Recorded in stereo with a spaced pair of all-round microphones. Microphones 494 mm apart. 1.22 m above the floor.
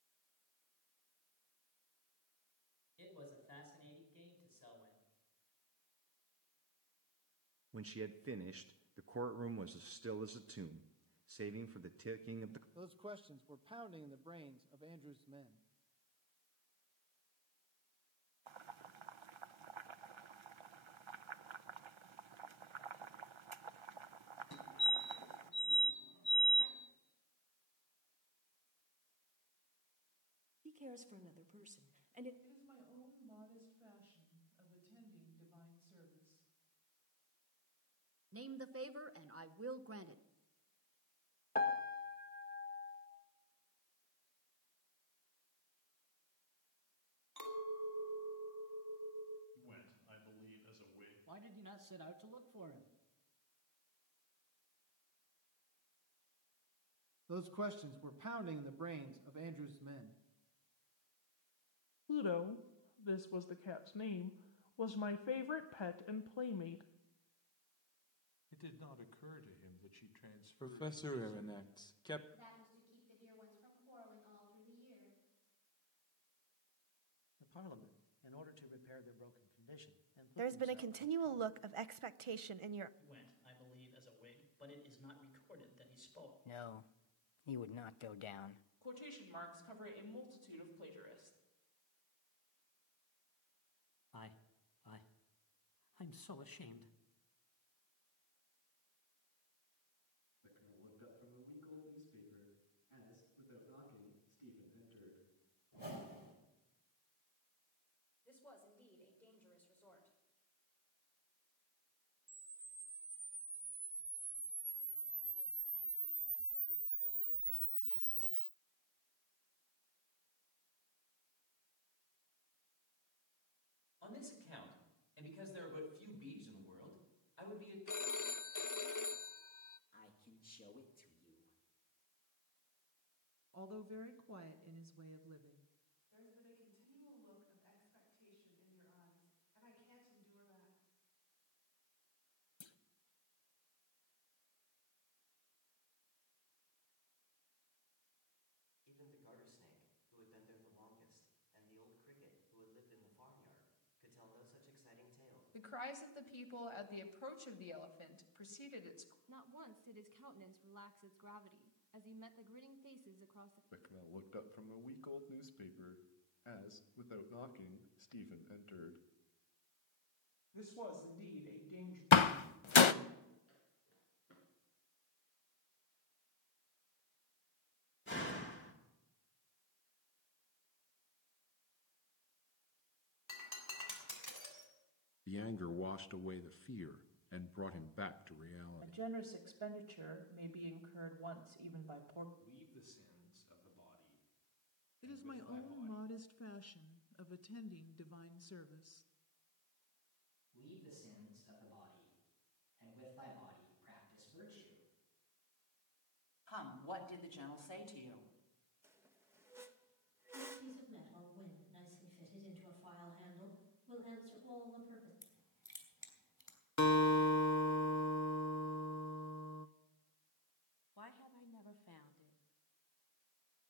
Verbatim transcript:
It was a fascinating game to Selwyn. When she had finished, the courtroom was as still as a tomb, saving for the ticking of the... Those questions were pounding in the brains of Andrew's men. He cares for another person, and it... It is my own modest fashion of attending divine service. Name the favor, and I will grant it. He went, I believe, as a Whig. Why did you not set out to look for him? Those questions were pounding in the brains of Andrew's men. Pluto, this was the cat's name, was my favorite pet and playmate. It did not occur to him that she transferred... Professor Aronnax kept... That was to keep the dear ones from quarreling all through the year. The Parliament, in order to repair their broken condition... and There's been a continual look of expectation in your... He went, I believe, as a Whig, but it is not recorded that he spoke. No, he would not go down. Quotation marks cover a multitude of plagiarists. I, I, I'm so ashamed. The colonel looked up from the week old newspaper as, without knocking, Stephen entered. This was indeed a dangerous resort. On this account, and because there are but few bees in the world, I would be a... I can show it to you. Although very quiet in his way of living. There has been a continual look of expectation in your eyes, and I can't endure that. Even the garter snake, who had been there the longest, and the old cricket, who had lived in the farmyard, could tell no such exciting tale. The cries of the people at the approach of the elephant preceded its... Not once did his countenance relax its gravity, as he met the grinning faces across the... Bicknell looked up from a week-old newspaper, as, without knocking, Stephen entered. This was indeed a dangerous... The anger washed away the fear and brought him back to reality. A generous expenditure may be incurred once, even by poor... Leave the sins of the body. It is my own modest fashion of attending divine service. Leave the sins of the body, and with thy body practice virtue. Come, what did the general say to you? This piece of metal, when nicely fitted into a file handle, will answer all the purposes. Why have I never found it?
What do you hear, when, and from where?
3.0 s a man speaking: 40° right (ahead or behind), 4.5 m
7.7 s a man speaking: 30° right (ahead or behind), 0.5 m
12.8 s a man speaking: 10° right (ahead or behind), 0.6 m
18.5 s boiling: 70° right (ahead or behind), 0.6 m
24.5 s a fire alarm: 50° left (ahead or behind), 2 m
30.6 s a woman speaking: 15° right (ahead or behind), 1.2 m
32.4 s a woman speaking: 5° right (ahead or behind), 6.5 m
38.3 s a woman speaking: 30° right (ahead or behind), 0.8 m
41.5 s a piano: 20° left (ahead or behind), 1.3 m
47.4 s a clink: 50° right (ahead or behind), 2.5 m
49.5 s a man speaking: 85° left, 2.5 m
51.3 s a man speaking: 40° right (ahead or behind), 1.0 m
57.3 s a man speaking: 40° right (ahead or behind), 0.8 m
62.1 s a woman speaking: 65° left (ahead or behind), 0.6 m
68.5 s a man speaking: 50° left (ahead or behind), 1.1 m
70.6 s a man speaking: 10° left (ahead or behind), 1.0 m
72.3 s a woman speaking: 65° left (ahead or behind), 7.5 m
77.4 s a man speaking: 60° left (ahead or behind), 1.0 m
80.4 s a woman speaking: 80° right, 0.6 m
83.0 s a man speaking: 15° left (ahead or behind), 4 m
86.5 s a man speaking: 80° left, 0.5 m
88.8 s a woman speaking: 80° left, 3 m
94.1 s a man speaking: 45° left (ahead or behind), 0.8 m
100.4 s a man speaking: 85° left, 8 m
105.7 s a whoosh: 65° left (ahead or behind), 6.5 m
108.2 s a woman speaking: 5° left (ahead or behind), 4.5 m
112.3 s a camera shutter: 70° right (ahead or behind), 1.0 m
124.0 s a man speaking: 70° left (ahead or behind), 4.5 m
127.9 s a phone ringing: 40° left (ahead or behind), 0.5 m
129.9 s a man speaking: 15° left (ahead or behind), 2 m
133.5 s a woman speaking: 35° right (ahead or behind), 1.0 m
136.1 s a woman speaking: 65° left (ahead or behind), 5 m
142.6 s a clunk: 65° left (ahead or behind), 0.6 m
148.9 s a man speaking: 55° left (ahead or behind), 5.5 m
155.5 s a woman speaking: 75° left (ahead or behind), 1.5 m
159.3 s a woman speaking: 40° right (ahead or behind), 1.1 m
163.7 s a man speaking: 85° left, 1.2 m
170.5 s a woman speaking: 80° left, 2 m
172.1 s a door slam: 70° left (ahead or behind), 0.6 m
173.5 s footsteps: 25° left (ahead or behind), 6.5 m; by 174.5 s 30° left (ahead or behind), 5 m
178.1 s a door slam: 20° left (ahead or behind), 1.9 m
183.3 s breaking glass: 50° left (ahead or behind), 3.5 m
185.3 s a man speaking: 25° left (ahead or behind), 0.7 m
188.8 s a woman speaking: 85° right, 1.3 m
192.4 s a man speaking: 40° left (ahead or behind), 3 m
195.0 s a woman speaking: 30° left (ahead or behind), 0.8 m
200.5 s a man speaking: 45° left (ahead or behind), 7.5 m
206.5 s a woman speaking: 60° left (ahead or behind), 2.5 m
208.8 s a squeak: 5° right (ahead or behind), 0.5 m
210.3 s a woman speaking: 15° right (ahead or behind), 10 m
215.2 s crushing: 5° left (ahead or behind), 3 m
216.8 s a guitar: 35° left (ahead or behind), 0.8 m
221.0 s a woman speaking: 50° left (ahead or behind), 1.2 m